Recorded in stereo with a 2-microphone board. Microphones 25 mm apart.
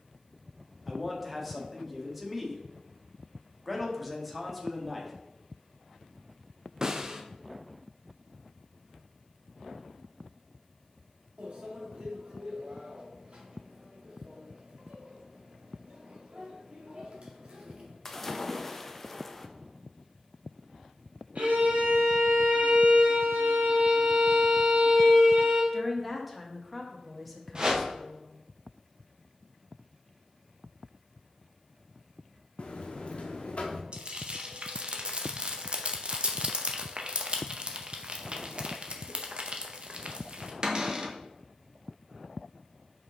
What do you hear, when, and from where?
0.9 s a man speaking: centre (ahead or behind), 1.4 m
6.8 s a snare drum: 25° right (ahead or behind), 0.6 m
11.4 s a microwave: 50° right (ahead or behind), 1.7 m
18.1 s a splash: 10° left (ahead or behind), 0.6 m
21.4 s a violin: 70° right (ahead or behind), 2.5 m
25.7 s a woman speaking: centre (ahead or behind), 1.1 m
27.6 s a whoosh: 40° right (ahead or behind), 1.5 m
32.6 s a buzzer: 60° left (ahead or behind), 0.9 m
33.9 s frying: 50° right (ahead or behind), 0.7 m
40.6 s a cupboard door: 35° right (ahead or behind), 1.0 m